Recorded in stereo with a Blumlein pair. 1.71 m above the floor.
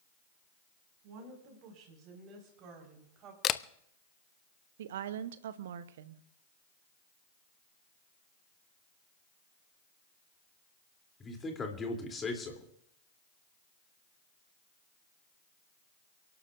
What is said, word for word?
One of the bushes in this garden covers the island of Marken. If you think I'm guilty, say so.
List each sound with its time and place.
1.0 s a woman speaking: 40° right, 6.5 m; by 3.3 s 30° right, 5 m
3.4 s a camera shutter: 25° left, 0.7 m
4.8 s a woman speaking: 60° right, 0.9 m
11.2 s a man speaking: 20° left, 3.5 m